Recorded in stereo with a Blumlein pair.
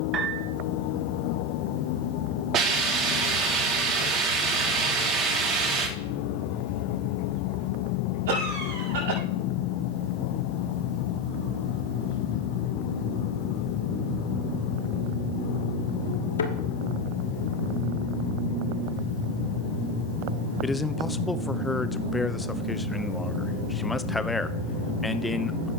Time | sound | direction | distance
0.1 | a piano | 30° right | 3.5 m
2.5 | a hiss | 40° right | 3 m
8.3 | a cough | 55° right | 6 m
16.4 | a thud | 70° left | 2 m
20.6 | a man speaking | 10° left | 0.9 m